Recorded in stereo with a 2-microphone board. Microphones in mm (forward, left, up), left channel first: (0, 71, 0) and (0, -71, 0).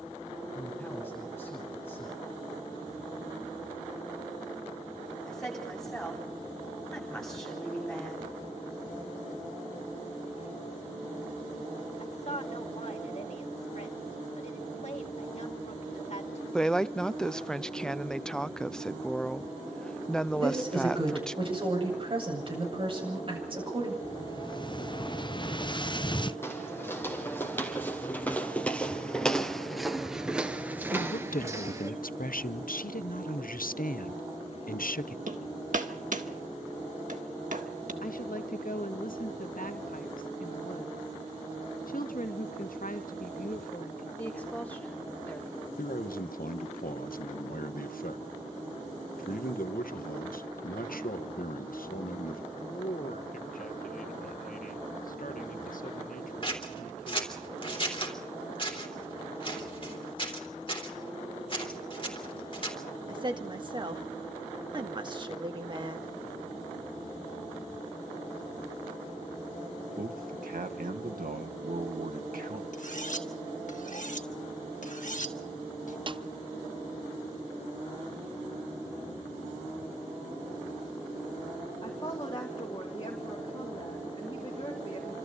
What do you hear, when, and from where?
0.6 s a man speaking: 10° left (ahead or behind), 9.5 m
5.3 s a woman speaking: 5° left (ahead or behind), 10 m
12.0 s a woman speaking: 50° left (ahead or behind), 2.5 m
16.5 s a woman speaking: 5° left (ahead or behind), 0.6 m
20.4 s a woman speaking: 40° right (ahead or behind), 8.5 m
24.0 s an explosion: 35° left (ahead or behind), 0.6 m
26.4 s footsteps: 15° left (ahead or behind), 3.5 m; by 31.9 s 25° right (ahead or behind), 1.5 m
30.9 s a woman speaking: 85° left, 0.6 m
35.3 s hammering: 65° right (ahead or behind), 1.6 m
38.0 s a woman speaking: 80° left, 1.7 m
44.2 s a woman speaking: 10° left (ahead or behind), 4.5 m
45.8 s a man speaking: 90° left, 1.2 m
52.5 s a man speaking: 75° left (ahead or behind), 1.2 m
56.4 s scissors: 35° left (ahead or behind), 3 m
63.1 s a woman speaking: 35° right (ahead or behind), 1.9 m
70.0 s a man speaking: 80° right, 1.8 m
72.7 s cutlery clinking: 65° left (ahead or behind), 1.6 m
76.1 s a snare drum: 35° right (ahead or behind), 0.5 m
81.8 s a woman speaking: 30° left (ahead or behind), 3 m